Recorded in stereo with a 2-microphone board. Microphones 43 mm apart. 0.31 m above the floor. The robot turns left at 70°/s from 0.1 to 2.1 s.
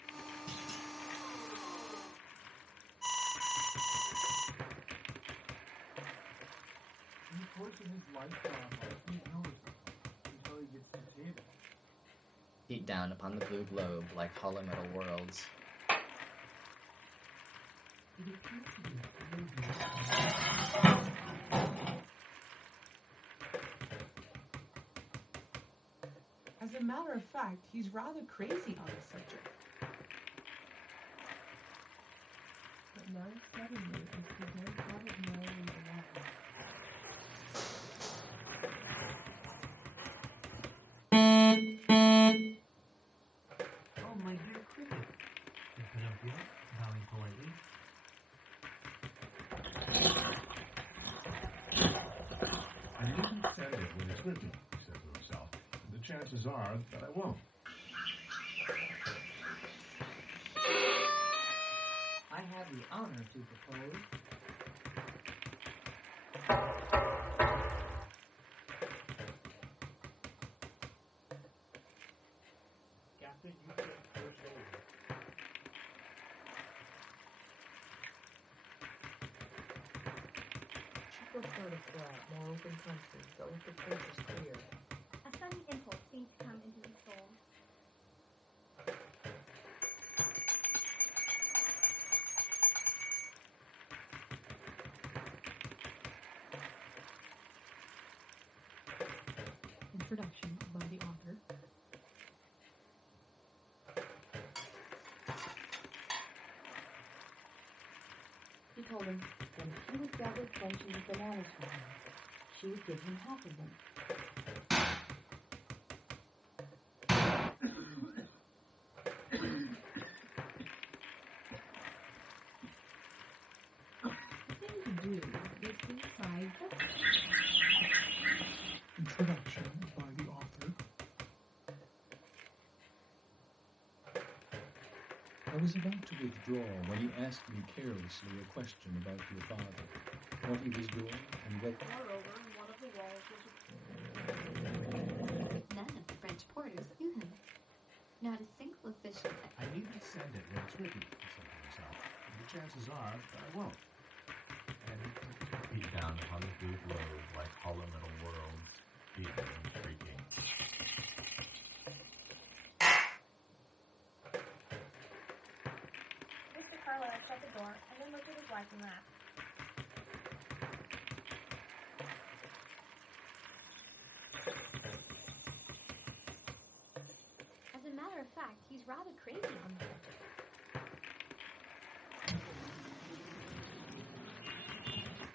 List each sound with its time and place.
0.5 s a clunk: 20° right (ahead or behind), 1.6 m; by 0.9 s centre (ahead or behind), 1.6 m
3.0 s an alarm: 15° right (ahead or behind), 0.6 m
7.3 s a man speaking: 40° left (ahead or behind), 2 m
12.7 s a man speaking: centre (ahead or behind), 1.0 m
15.9 s a clap: 25° right (ahead or behind), 1.0 m
18.2 s a woman speaking: 45° left (ahead or behind), 3 m
19.6 s dishes clattering: 25° left (ahead or behind), 1.3 m
26.6 s a woman speaking: 5° right (ahead or behind), 1.5 m
32.9 s a woman speaking: 35° left (ahead or behind), 1.9 m
36.5 s footsteps: 40° right (ahead or behind), 1.0 m; by 41.0 s 80° left, 1.7 m
41.1 s an alarm: 35° left (ahead or behind), 1.5 m
44.0 s a man speaking: 40° left (ahead or behind), 3 m
49.5 s chewing: 45° left (ahead or behind), 1.9 m
53.0 s a man speaking: 35° left (ahead or behind), 2.5 m
57.6 s a bird: centre (ahead or behind), 0.6 m
60.5 s a violin: 20° left (ahead or behind), 0.5 m
62.3 s a man speaking: 40° left (ahead or behind), 2.5 m
66.5 s knocking: 50° left (ahead or behind), 2.5 m
73.2 s a man speaking: 50° left (ahead or behind), 2.5 m
78.0 s a finger snap: 30° left (ahead or behind), 1.1 m
81.1 s a woman speaking: 10° left (ahead or behind), 1.4 m
85.2 s a woman speaking: 35° left (ahead or behind), 1.2 m
89.8 s a bell: 45° left (ahead or behind), 2.5 m
99.9 s a man speaking: 30° left (ahead or behind), 0.9 m
104.5 s dishes clattering: 15° right (ahead or behind), 1.2 m
108.8 s a woman speaking: 30° left (ahead or behind), 1.1 m
114.7 s a gunshot: 10° right (ahead or behind), 2 m
117.6 s a cough: 40° left (ahead or behind), 2.5 m
124.5 s a woman speaking: 30° left (ahead or behind), 1.8 m
126.8 s a bird: 35° right (ahead or behind), 0.6 m
129.0 s a man speaking: 15° right (ahead or behind), 0.9 m
135.5 s a man speaking: 20° right (ahead or behind), 0.8 m
141.8 s a woman speaking: 45° left (ahead or behind), 2.5 m
143.7 s boiling: 55° left (ahead or behind), 2 m
145.7 s a woman speaking: centre (ahead or behind), 1.8 m
149.6 s a man speaking: 10° right (ahead or behind), 1.2 m
155.7 s a man speaking: 40° left (ahead or behind), 2.5 m
160.3 s frying: 50° left (ahead or behind), 2.5 m
162.8 s a clap: centre (ahead or behind), 2 m
166.5 s a woman speaking: 50° left (ahead or behind), 2 m
173.5 s keys jangling: 55° left (ahead or behind), 2.5 m
177.7 s a woman speaking: 20° right (ahead or behind), 1.0 m
182.3 s footsteps: 25° right (ahead or behind), 1.1 m; by 185.3 s 50° left (ahead or behind), 1.9 m